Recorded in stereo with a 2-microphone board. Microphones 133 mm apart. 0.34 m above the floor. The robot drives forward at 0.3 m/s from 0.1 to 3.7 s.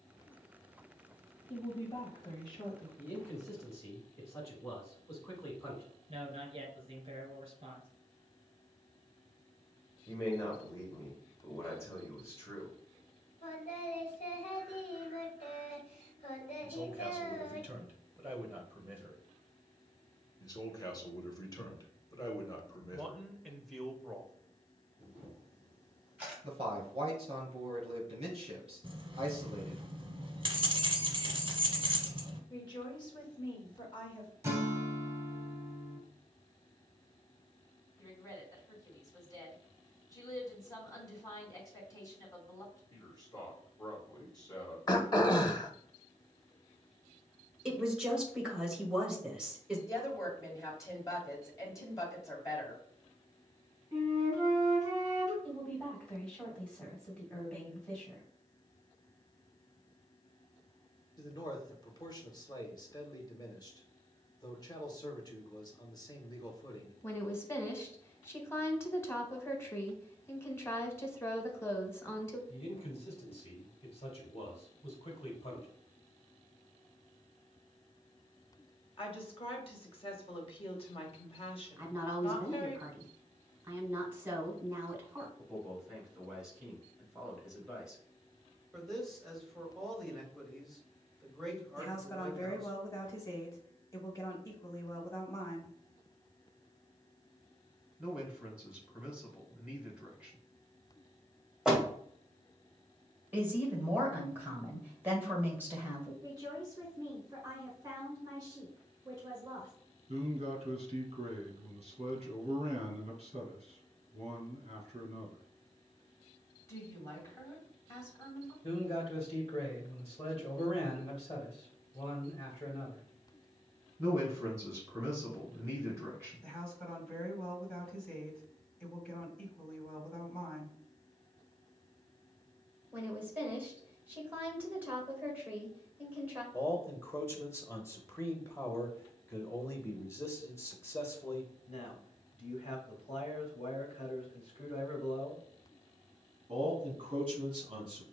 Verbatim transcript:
He will be back very shortly. The inconsistency, if such it was, was quickly punched. "No, not yet," was the invariable response. You may not believe me, but what I tell you is true. Miss Oldcastle would have returned, but I would not permit her. Miss Oldcastle would have returned, but I would not permit her. Mutton and veal broth. The five whites on board lived amidships, isolated. Rejoice with me, for I have... He regretted that Hercules was dead. She lived in some undefined expectation of a voluptuous... Peter stopped abruptly, sat up... It was just because he was this. Is the other workmen have tin buckets, and tin buckets are better. He will be back very shortly, sir, said the urbane fisher. To the north, the proportion of slaves steadily diminished, though chattel servitude was on the same legal footing. When it was finished, she climbed to the top of her tree and contrived to throw the clothes onto... The inconsistency, if such it was, was quickly punched. I described a successful appeal to my compassion. I've not always not been very... of your party. I am not so now at heart. Popopo thanked the wise king and followed his advice. For this, as for all the inequities, the great art... The house got on very well without his aids. It will get on equally well without mine. No inference is permissible in either direction. It is even more uncommon than for minks to have... Rejoice with me, for I have found my sheep, which was lost. Soon got to a steep grade when the sledge overran and upset us, one after another. Do you like her? Asked Ermengarde. Soon got to a steep grade when the sledge overran and upset us, one after another. No inference is permissible in either direction. The house got on very well without his aids. It will get on equally well without mine. When it was finished, she climbed to the top of her tree and contrived... All encroachments on supreme power could only be resisted successfully. Now, do you have the pliers, wire cutters, and screwdriver below? All encroachments on supreme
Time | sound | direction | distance
1.5 | a woman speaking | 35° left (ahead or behind) | 1.5 m
3.0 | a man speaking | 20° left (ahead or behind) | 1.2 m
6.1 | a man speaking | 50° right (ahead or behind) | 1.9 m
10.1 | a man speaking | 20° left (ahead or behind) | 1.4 m
13.4 | singing | 50° left (ahead or behind) | 1.3 m
16.6 | a man speaking | 15° right (ahead or behind) | 1.4 m
20.4 | a man speaking | 30° left (ahead or behind) | 1.1 m
22.9 | a man speaking | centre (ahead or behind) | 1.0 m
25.0 | a camera shutter | 10° right (ahead or behind) | 2 m
26.4 | a man speaking | 45° right (ahead or behind) | 2 m
28.8 | keys jangling | 40° right (ahead or behind) | 0.6 m
32.5 | a woman speaking | 35° left (ahead or behind) | 1.6 m
34.4 | a guitar | 20° right (ahead or behind) | 0.9 m
38.0 | a woman speaking | 25° left (ahead or behind) | 2.0 m
42.9 | a man speaking | 30° left (ahead or behind) | 1.4 m
44.9 | throat clearing | 30° left (ahead or behind) | 0.6 m
47.6 | a woman speaking | 5° right (ahead or behind) | 1.5 m
49.9 | a woman speaking | 25° left (ahead or behind) | 1.4 m
53.9 | a flute | 30° right (ahead or behind) | 1.7 m
55.4 | a woman speaking | centre (ahead or behind) | 2 m
61.2 | a man speaking | 30° left (ahead or behind) | 1.0 m
67.0 | a woman speaking | 20° left (ahead or behind) | 0.9 m
72.5 | a man speaking | 50° left (ahead or behind) | 1.9 m
79.0 | a woman speaking | 45° left (ahead or behind) | 1.2 m
81.8 | a woman speaking | 15° right (ahead or behind) | 1.2 m
85.4 | a man speaking | 5° right (ahead or behind) | 1.8 m
88.7 | a man speaking | centre (ahead or behind) | 1.4 m
91.8 | a woman speaking | 25° left (ahead or behind) | 0.9 m
98.0 | a man speaking | 10° right (ahead or behind) | 1.2 m
101.7 | a door slam | 5° right (ahead or behind) | 1.3 m
103.3 | a woman speaking | 15° right (ahead or behind) | 1.6 m
106.2 | a woman speaking | 25° right (ahead or behind) | 1.2 m
110.1 | a man speaking | 50° right (ahead or behind) | 2 m
116.7 | a woman speaking | 25° left (ahead or behind) | 1.9 m
118.6 | a man speaking | 40° left (ahead or behind) | 1.6 m
124.0 | a man speaking | 25° right (ahead or behind) | 1.5 m
126.4 | a woman speaking | 5° left (ahead or behind) | 2 m
132.9 | a woman speaking | 15° right (ahead or behind) | 1.3 m
136.5 | a man speaking | 20° left (ahead or behind) | 0.8 m
141.7 | a man speaking | 55° left (ahead or behind) | 1.5 m
146.5 | a man speaking | 45° right (ahead or behind) | 2.5 m